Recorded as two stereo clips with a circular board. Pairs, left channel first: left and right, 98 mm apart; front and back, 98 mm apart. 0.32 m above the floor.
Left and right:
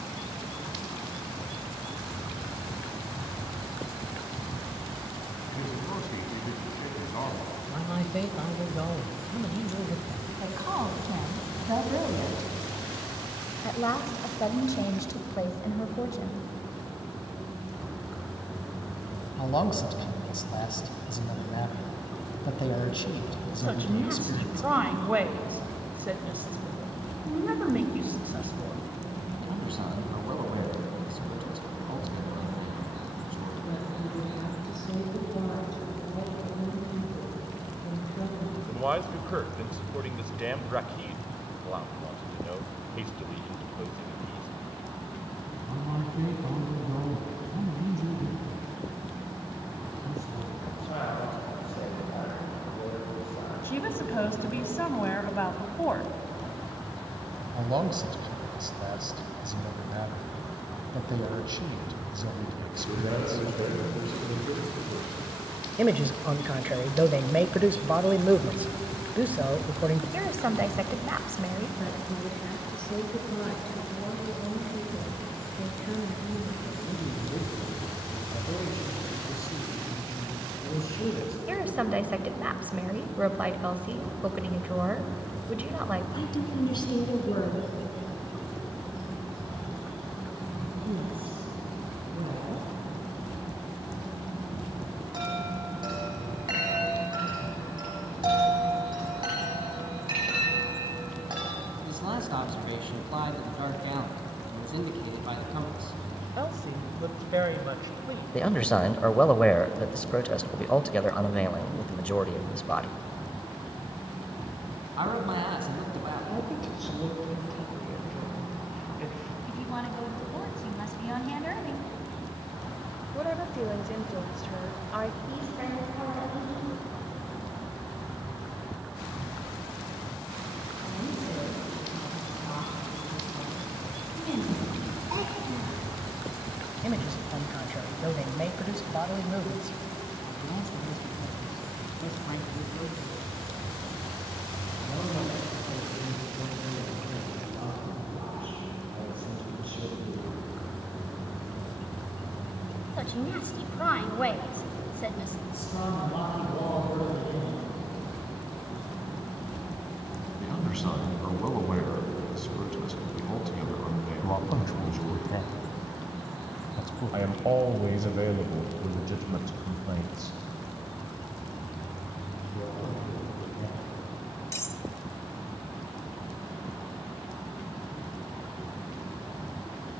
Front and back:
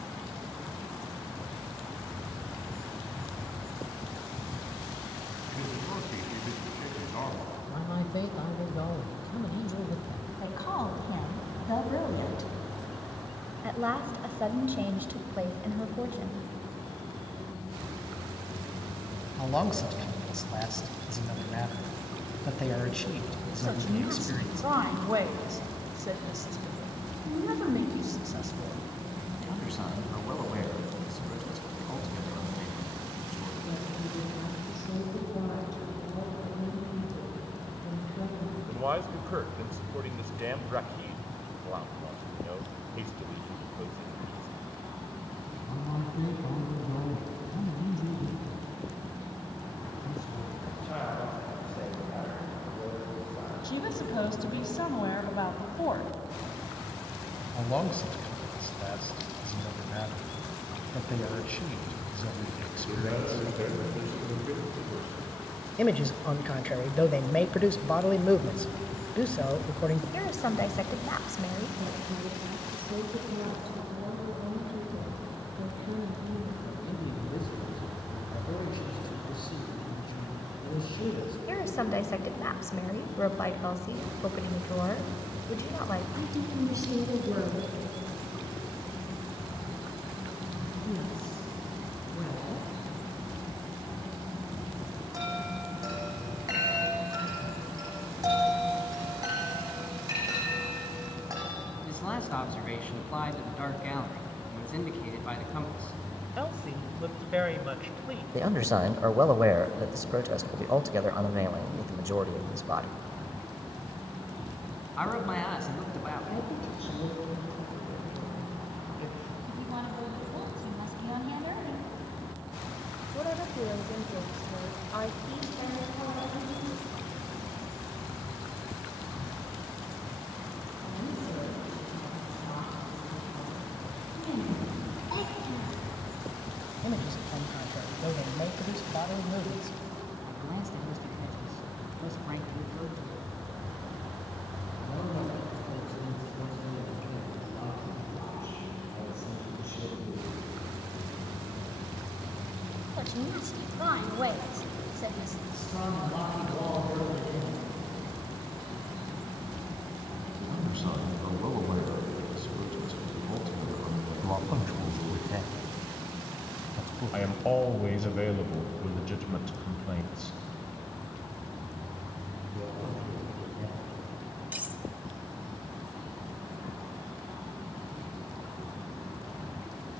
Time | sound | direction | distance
5.5 | a man speaking | 50° left | 2.5 m
7.7 | a man speaking | 10° right | 1.1 m
10.4 | a woman speaking | 40° right | 2.5 m
13.6 | a woman speaking | 120° left | 1.4 m
19.4 | a man speaking | 85° left | 2.0 m
23.6 | a woman speaking | 155° right | 1.5 m
29.4 | a man speaking | 85° right | 2.5 m
33.6 | a woman speaking | 45° left | 6 m
38.7 | a man speaking | 150° right | 1.0 m
45.6 | a man speaking | 40° right | 2 m
50.8 | a man speaking | 80° left | 7.5 m
53.6 | a woman speaking | 30° left | 1.8 m
57.5 | a man speaking | 75° right | 1.8 m
62.7 | a man speaking | 115° right | 6 m
65.8 | a man speaking | 50° right | 0.9 m
70.1 | a woman speaking | 40° right | 1.4 m
71.8 | a woman speaking | 170° left | 4.5 m
76.6 | a man speaking | 35° left | 5.5 m
81.5 | a woman speaking | 30° right | 1.6 m
86.1 | a woman speaking | 125° left | 4 m
90.8 | a woman speaking | 80° right | 3 m
95.1 | a chime | 130° right | 7.5 m
101.8 | a man speaking | 75° right | 2 m
106.4 | a woman speaking | 105° right | 1.3 m
108.3 | a man speaking | 160° left | 1.0 m
115.0 | a man speaking | 80° right | 3 m
116.3 | a woman speaking | straight ahead | 5.5 m
119.5 | a woman speaking | 170° left | 2.5 m
123.1 | a woman speaking | 10° right | 0.9 m
125.3 | a woman speaking | 25° right | 8.5 m
130.8 | a woman speaking | 5° right | 9.5 m
135.1 | a child speaking | 40° right | 2 m
136.8 | a man speaking | 10° right | 1.3 m
140.3 | a man speaking | 130° left | 2 m
144.8 | a man speaking | 5° left | 8 m
147.4 | a man speaking | 65° right | 7 m
153.0 | a woman speaking | 155° left | 1.4 m
155.5 | a man speaking | 80° left | 6.5 m
160.4 | a man speaking | 175° left | 3 m
164.2 | a man speaking | 125° left | 1.7 m
167.1 | a man speaking | 80° right | 1.2 m
172.5 | a man speaking | 120° left | 5 m
174.5 | cutlery clinking | 120° left | 0.6 m